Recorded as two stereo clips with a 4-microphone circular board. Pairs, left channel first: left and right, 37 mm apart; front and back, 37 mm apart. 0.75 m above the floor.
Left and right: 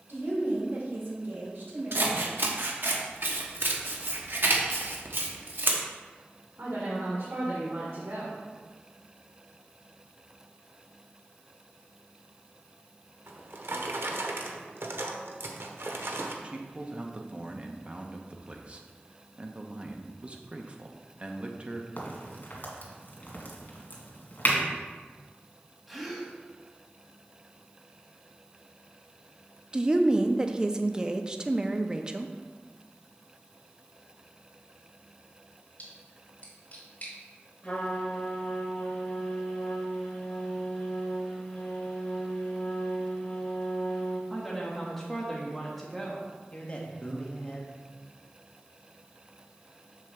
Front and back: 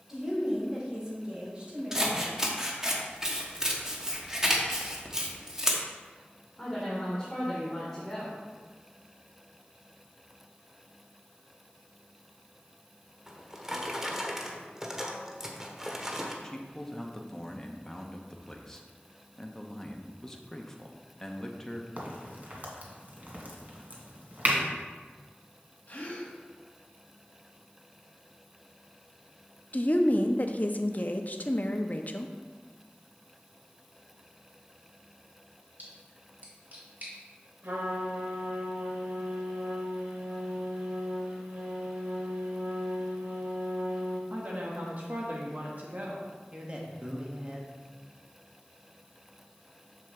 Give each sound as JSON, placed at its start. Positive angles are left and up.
{"t": 0.1, "sound": "a woman speaking", "azimuth_deg": -105, "distance_m": 3.0}
{"t": 1.9, "sound": "scissors", "azimuth_deg": -105, "distance_m": 1.1}
{"t": 6.6, "sound": "a woman speaking", "azimuth_deg": -85, "distance_m": 2.0}
{"t": 13.3, "sound": "a drawer", "azimuth_deg": -100, "distance_m": 0.9}
{"t": 16.4, "sound": "a man speaking", "azimuth_deg": -65, "distance_m": 0.8}
{"t": 22.0, "sound": "a crack", "azimuth_deg": 130, "distance_m": 1.9}
{"t": 25.9, "sound": "a gasp", "azimuth_deg": -5, "distance_m": 1.6}
{"t": 29.7, "sound": "a woman speaking", "azimuth_deg": -25, "distance_m": 0.6}
{"t": 35.8, "sound": "a splash", "azimuth_deg": 140, "distance_m": 2.5}
{"t": 37.6, "sound": "a trumpet", "azimuth_deg": 150, "distance_m": 1.5}
{"t": 44.3, "sound": "a woman speaking", "azimuth_deg": 175, "distance_m": 1.1}
{"t": 46.5, "sound": "a man speaking", "azimuth_deg": 130, "distance_m": 1.3}